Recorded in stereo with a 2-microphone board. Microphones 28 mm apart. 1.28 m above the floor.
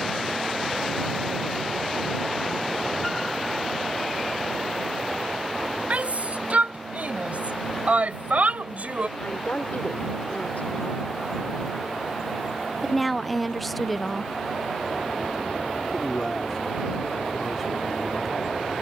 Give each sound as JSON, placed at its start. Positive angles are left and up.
{"t": 5.9, "sound": "a shout", "side_deg": -55}
{"t": 9.2, "sound": "a woman speaking", "side_deg": 60}
{"t": 12.8, "sound": "a woman speaking", "side_deg": 5}
{"t": 15.9, "sound": "a man speaking", "side_deg": 5}